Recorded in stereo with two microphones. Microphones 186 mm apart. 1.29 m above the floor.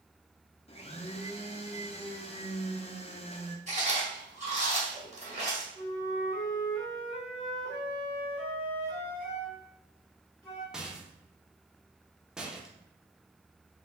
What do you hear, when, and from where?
0.7 s a blender: 35° left (ahead or behind), 0.6 m
3.7 s chewing: 40° right (ahead or behind), 1.8 m
5.8 s a flute: 75° right (ahead or behind), 2.0 m
10.7 s a rattle: 5° right (ahead or behind), 0.7 m